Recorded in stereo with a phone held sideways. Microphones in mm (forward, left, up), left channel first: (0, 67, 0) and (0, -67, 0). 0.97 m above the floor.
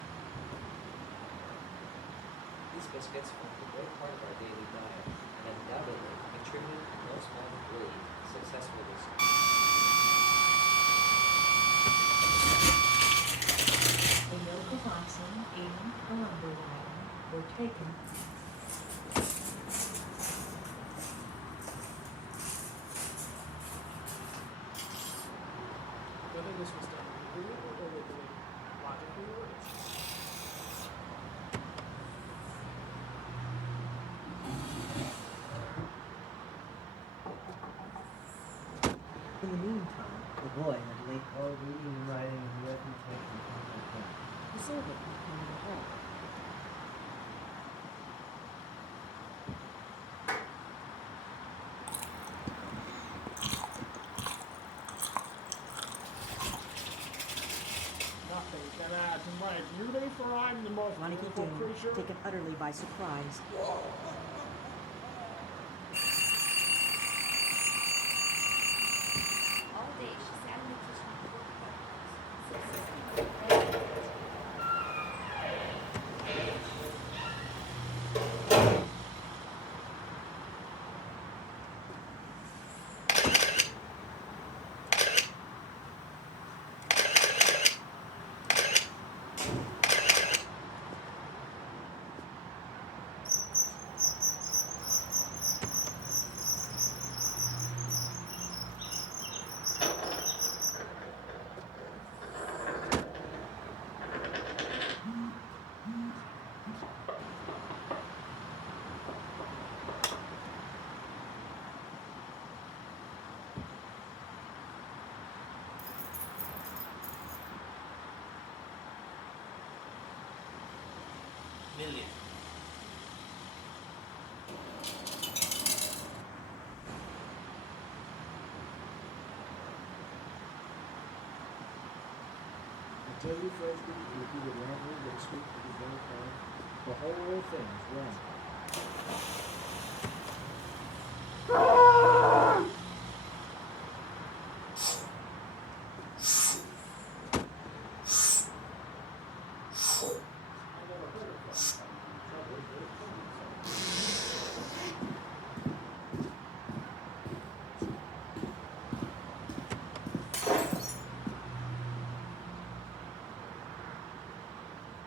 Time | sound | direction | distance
0.3 | footsteps | 30° left (ahead or behind) | 1.6 m
2.7 | a man speaking | 70° left (ahead or behind) | 2.5 m
9.2 | a drill | 35° left (ahead or behind) | 3 m
12.2 | a crack | 50° left (ahead or behind) | 3 m
14.3 | a woman speaking | 55° left (ahead or behind) | 3 m
18.0 | footsteps | 25° left (ahead or behind) | 3 m
24.7 | cutlery clinking | 60° left (ahead or behind) | 4 m
26.3 | a woman speaking | 45° left (ahead or behind) | 1.6 m
29.6 | tearing paper | 60° right (ahead or behind) | 1.1 m
34.3 | a drawer | 45° left (ahead or behind) | 1.9 m
37.2 | knocking | 45° left (ahead or behind) | 2.5 m
39.4 | a man speaking | 10° left (ahead or behind) | 1.0 m
41.3 | a man speaking | 40° left (ahead or behind) | 3 m
44.5 | a woman speaking | 35° left (ahead or behind) | 0.8 m
50.3 | a clap | 15° left (ahead or behind) | 1.1 m
51.9 | chewing | 15° right (ahead or behind) | 0.6 m
56.0 | a crack | 60° left (ahead or behind) | 7 m
58.2 | a woman speaking | 55° left (ahead or behind) | 1.2 m
61.0 | a man speaking | 25° right (ahead or behind) | 0.5 m
63.5 | laughter | 50° left (ahead or behind) | 0.8 m
65.9 | a phone ringing | 20° right (ahead or behind) | 0.6 m
69.7 | a woman speaking | 70° left (ahead or behind) | 1.8 m
72.5 | a door slam | 60° left (ahead or behind) | 7.5 m
83.1 | a camera shutter | 60° left (ahead or behind) | 0.7 m
89.4 | a gunshot | 65° left (ahead or behind) | 2 m
93.2 | a bird | 15° right (ahead or behind) | 1.2 m
99.8 | a dropped coin | 45° left (ahead or behind) | 2 m
105.0 | a phone buzzing | 65° left (ahead or behind) | 2.5 m
106.8 | knocking | 75° left (ahead or behind) | 3 m
110.0 | a clap | 20° left (ahead or behind) | 1.0 m
115.8 | keys jangling | 25° left (ahead or behind) | 1.4 m
121.7 | a man speaking | 45° left (ahead or behind) | 1.3 m
124.5 | a dropped coin | 50° left (ahead or behind) | 0.7 m
126.7 | breathing | 50° left (ahead or behind) | 1.9 m
133.1 | a man speaking | 25° left (ahead or behind) | 2 m
138.7 | a splash | 55° left (ahead or behind) | 0.7 m
141.5 | a scream | 15° left (ahead or behind) | 1.6 m
144.8 | a whoosh | 35° left (ahead or behind) | 0.8 m
150.7 | a man speaking | 65° left (ahead or behind) | 5 m
153.6 | a zipper | 25° left (ahead or behind) | 1.2 m
155.0 | footsteps | 35° left (ahead or behind) | 3 m
160.3 | breaking glass | 50° left (ahead or behind) | 3 m